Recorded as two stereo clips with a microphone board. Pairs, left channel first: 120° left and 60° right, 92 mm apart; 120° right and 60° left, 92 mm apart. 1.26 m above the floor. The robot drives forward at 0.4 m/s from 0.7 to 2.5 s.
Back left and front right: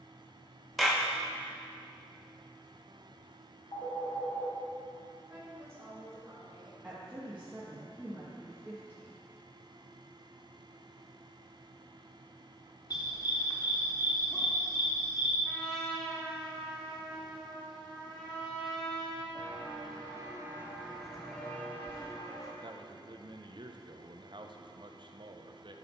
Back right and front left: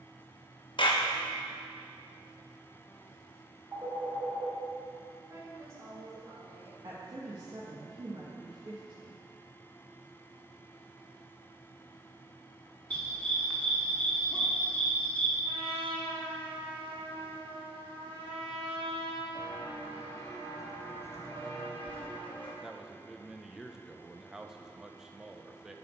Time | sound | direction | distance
0.8 | a clap | 150° right | 0.9 m
3.7 | a phone ringing | 130° left | 3 m
5.3 | a woman speaking | 5° left | 2.5 m
6.8 | a woman speaking | 10° left | 1.2 m
12.9 | a dog barking | 165° left | 1.4 m
15.4 | a trumpet | 30° left | 1.8 m
19.4 | footsteps | 60° right | 2.0 m
22.6 | a man speaking | 25° right | 0.6 m